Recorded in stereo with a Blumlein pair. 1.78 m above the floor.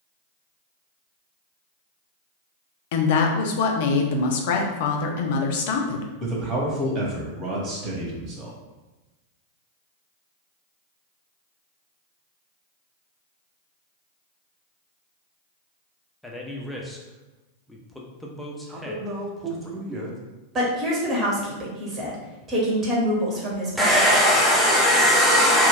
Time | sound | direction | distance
2.9 | a woman speaking | 50° left | 0.5 m
6.2 | a man speaking | 35° right | 1.2 m
16.2 | a man speaking | 5° left | 0.6 m
18.7 | a man speaking | 20° right | 0.9 m
20.6 | a woman speaking | 20° right | 1.1 m
23.8 | a hair dryer | straight ahead | 0.6 m